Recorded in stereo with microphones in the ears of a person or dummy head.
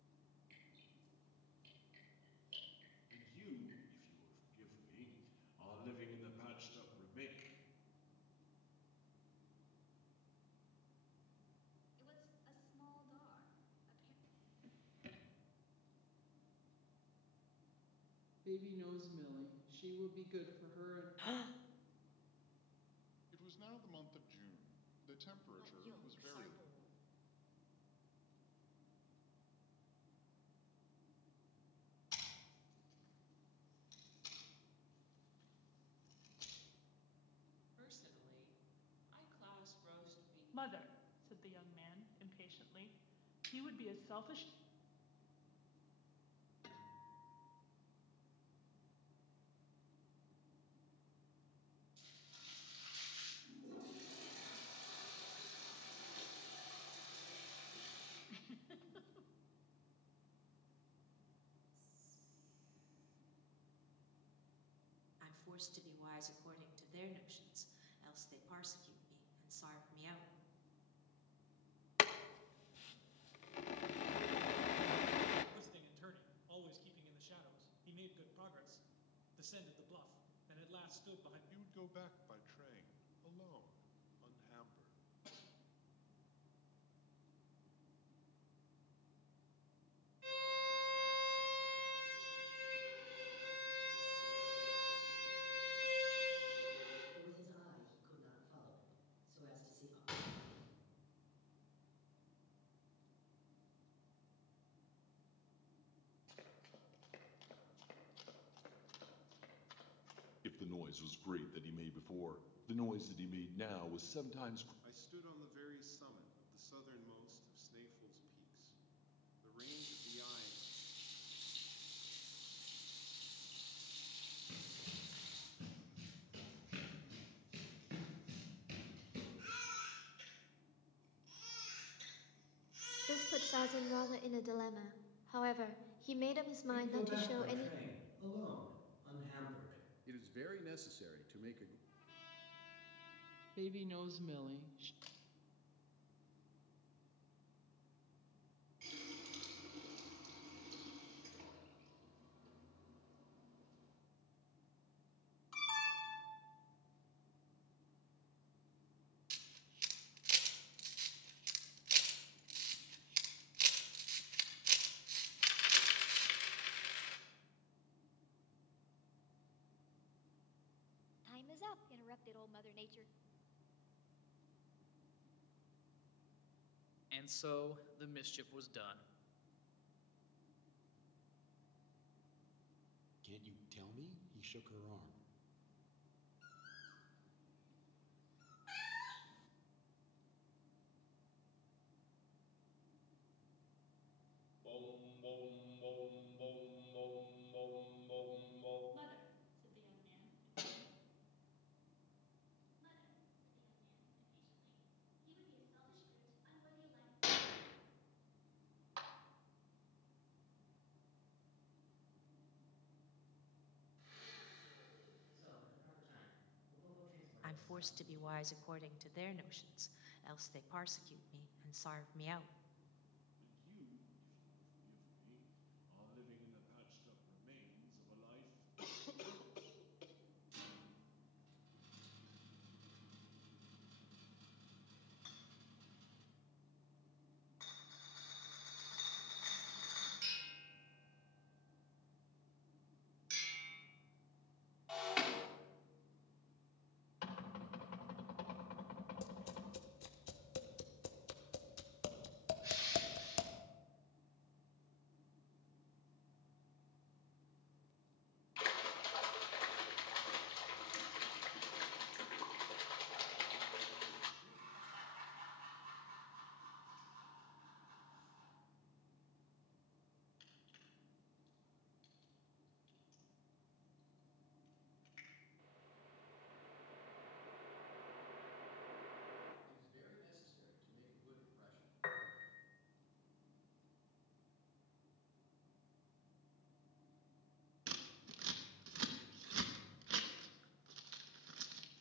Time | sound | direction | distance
0.5 | dripping | 60° right (ahead or behind) | 8.5 m
3.1 | a man speaking | 85° left | 3 m
7.4 | a finger snap | 10° right (ahead or behind) | 6 m
12.0 | a woman speaking | 30° left (ahead or behind) | 5 m
14.2 | a drawer | 35° right (ahead or behind) | 1.4 m
18.4 | a woman speaking | 60° right (ahead or behind) | 1.0 m
21.2 | a gasp | 15° left (ahead or behind) | 0.6 m
23.3 | a man speaking | 25° left (ahead or behind) | 0.9 m
25.6 | a woman speaking | 10° right (ahead or behind) | 2.5 m
32.1 | scissors | 30° left (ahead or behind) | 5.5 m
37.8 | a woman speaking | 70° right (ahead or behind) | 2 m
40.5 | a woman speaking | 25° left (ahead or behind) | 1.0 m
43.4 | laughter | 55° right (ahead or behind) | 1.1 m
46.6 | a guitar | 20° left (ahead or behind) | 2.5 m
52.0 | crumpling | 40° right (ahead or behind) | 6 m
53.4 | a toilet flushing | 80° right | 6 m
58.3 | a giggle | 10° left (ahead or behind) | 0.9 m
61.7 | whispering | 60° right (ahead or behind) | 2 m
65.2 | a woman speaking | 75° right (ahead or behind) | 1.3 m
72.0 | boiling | 40° left (ahead or behind) | 0.5 m
75.5 | a man speaking | 85° right | 1.0 m
81.5 | a man speaking | 60° left (ahead or behind) | 1.0 m
85.2 | a snare drum | 55° left (ahead or behind) | 6 m
90.2 | a violin | 60° right (ahead or behind) | 4.5 m
97.2 | a man speaking | 90° right | 9 m
100.1 | a gunshot | 15° left (ahead or behind) | 3 m
106.3 | running footsteps | 20° right (ahead or behind) | 1.6 m
110.4 | a man speaking | 20° left (ahead or behind) | 0.6 m
114.8 | a man speaking | 80° right | 0.9 m
119.6 | a running tap | 35° right (ahead or behind) | 6 m
124.5 | running footsteps | 70° right (ahead or behind) | 6.5 m
129.4 | a baby crying | 30° right (ahead or behind) | 3.5 m
133.1 | a woman speaking | 50° left (ahead or behind) | 0.7 m
136.7 | a man speaking | 75° right (ahead or behind) | 9 m
140.1 | a man speaking | 50° right (ahead or behind) | 0.5 m
141.9 | a trumpet | 45° left (ahead or behind) | 5 m
143.6 | a woman speaking | 40° right (ahead or behind) | 0.6 m
145.0 | a camera shutter | 15° left (ahead or behind) | 0.7 m
148.8 | a running tap | 50° right (ahead or behind) | 3 m
155.5 | an alarm | centre (ahead or behind) | 6 m
159.3 | a camera shutter | 55° right (ahead or behind) | 0.9 m
165.4 | a dropped coin | 40° left (ahead or behind) | 0.9 m
171.2 | a woman speaking | 10° left (ahead or behind) | 0.5 m
177.1 | a man speaking | 75° left (ahead or behind) | 0.6 m
183.2 | a man speaking | 35° right (ahead or behind) | 0.7 m
186.4 | a bird | 60° left (ahead or behind) | 1.6 m
188.7 | a cat meowing | centre (ahead or behind) | 0.9 m
194.6 | singing | 50° left (ahead or behind) | 4 m
198.9 | a woman speaking | 40° right (ahead or behind) | 5.5 m
200.6 | a snare drum | 60° left (ahead or behind) | 3.5 m
202.8 | a woman speaking | 60° right (ahead or behind) | 7 m
207.2 | a gunshot | 40° left (ahead or behind) | 1.1 m
209.0 | a clap | 70° right (ahead or behind) | 1.3 m
214.0 | a blender | 85° right | 5.5 m
215.3 | a man speaking | 40° right (ahead or behind) | 7 m
217.4 | a woman speaking | 70° left (ahead or behind) | 0.6 m
223.4 | a man speaking | 80° right | 1.0 m
228.8 | a cough | 50° left (ahead or behind) | 1.1 m
230.5 | a rattle | 75° right (ahead or behind) | 1.9 m
235.2 | a rattle | 50° left (ahead or behind) | 1.9 m
237.6 | a rattle | 25° left (ahead or behind) | 8 m
240.2 | a bell | 55° right (ahead or behind) | 3.5 m
244.9 | breaking glass | 5° right (ahead or behind) | 2.5 m
247.2 | knocking | 60° left (ahead or behind) | 3.5 m
249.2 | tapping | 75° left (ahead or behind) | 1.2 m
252.6 | crushing | 20° right (ahead or behind) | 6.5 m
258.6 | a splash | 25° left (ahead or behind) | 1.0 m
264.4 | laughter | 40° right (ahead or behind) | 3 m
270.4 | crushing | 35° left (ahead or behind) | 4.5 m
275.6 | a whoosh | 40° right (ahead or behind) | 1.3 m
279.6 | a man speaking | 25° right (ahead or behind) | 6 m
282.0 | a piano | 35° left (ahead or behind) | 1.6 m
287.9 | scissors | 75° right (ahead or behind) | 1.0 m